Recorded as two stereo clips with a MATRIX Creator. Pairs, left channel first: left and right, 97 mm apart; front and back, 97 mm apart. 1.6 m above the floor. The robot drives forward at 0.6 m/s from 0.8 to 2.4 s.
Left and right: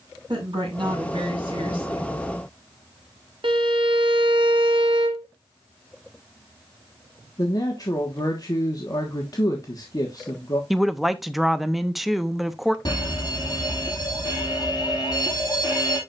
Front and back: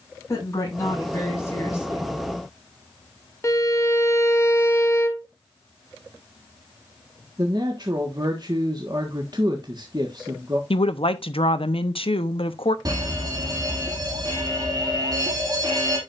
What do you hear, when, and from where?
0.3 s a woman speaking: 60° right, 5 m; by 2.1 s 65° right, 5 m
3.4 s a violin: 60° right, 1.2 m
7.4 s a man speaking: 135° left, 1.3 m
10.7 s a woman speaking: straight ahead, 0.8 m
12.8 s a fire alarm: 140° left, 5.5 m